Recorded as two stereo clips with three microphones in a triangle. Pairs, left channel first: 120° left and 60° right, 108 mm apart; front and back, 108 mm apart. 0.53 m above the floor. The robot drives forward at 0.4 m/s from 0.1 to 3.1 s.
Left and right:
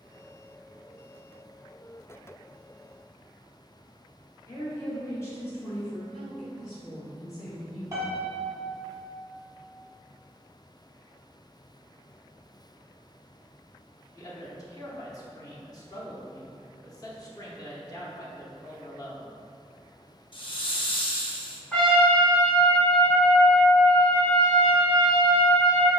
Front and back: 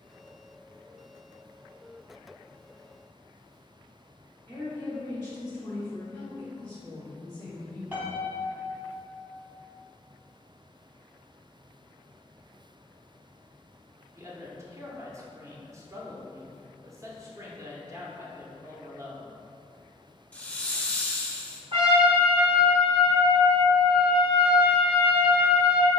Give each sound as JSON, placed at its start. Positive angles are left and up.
{"t": 4.5, "sound": "a woman speaking", "azimuth_deg": 70, "distance_m": 0.9}
{"t": 6.1, "sound": "a woman speaking", "azimuth_deg": -145, "distance_m": 1.8}
{"t": 7.9, "sound": "a piano", "azimuth_deg": -105, "distance_m": 0.8}
{"t": 14.2, "sound": "a man speaking", "azimuth_deg": 140, "distance_m": 0.7}
{"t": 20.3, "sound": "a hiss", "azimuth_deg": 75, "distance_m": 0.5}
{"t": 21.7, "sound": "a trumpet", "azimuth_deg": -155, "distance_m": 1.0}